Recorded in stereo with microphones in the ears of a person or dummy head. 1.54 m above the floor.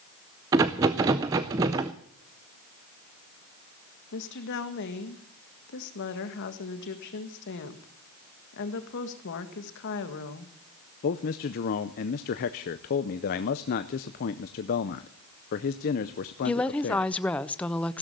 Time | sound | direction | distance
0.5 | a rattle | 15° right (ahead or behind) | 0.5 m
4.1 | a woman speaking | 65° left (ahead or behind) | 1.8 m
11.0 | a man speaking | 45° left (ahead or behind) | 0.6 m
16.4 | a woman speaking | 5° left (ahead or behind) | 0.5 m